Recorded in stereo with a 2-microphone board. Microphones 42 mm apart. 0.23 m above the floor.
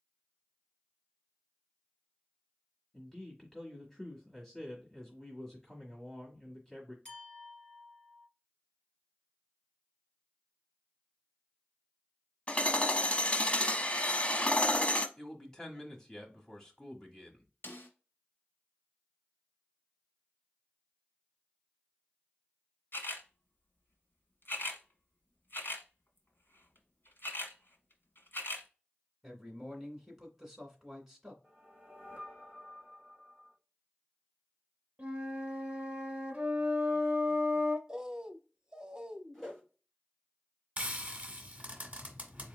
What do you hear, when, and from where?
2.9 s a man speaking: 5° left (ahead or behind), 1.4 m
7.0 s a clink: 15° left (ahead or behind), 3 m
12.5 s hammering: 30° left (ahead or behind), 0.7 m
15.2 s a man speaking: 15° left (ahead or behind), 1.4 m
17.6 s a snare drum: 60° left (ahead or behind), 1.7 m
22.9 s a camera shutter: 60° left (ahead or behind), 1.3 m
29.2 s a man speaking: 10° right (ahead or behind), 2 m
31.4 s a whoosh: 25° right (ahead or behind), 2.5 m
35.0 s a flute: 30° right (ahead or behind), 1.1 m
37.9 s a bird: 20° right (ahead or behind), 0.6 m
39.3 s a whoosh: 5° left (ahead or behind), 3 m
40.8 s frying: 35° right (ahead or behind), 1.1 m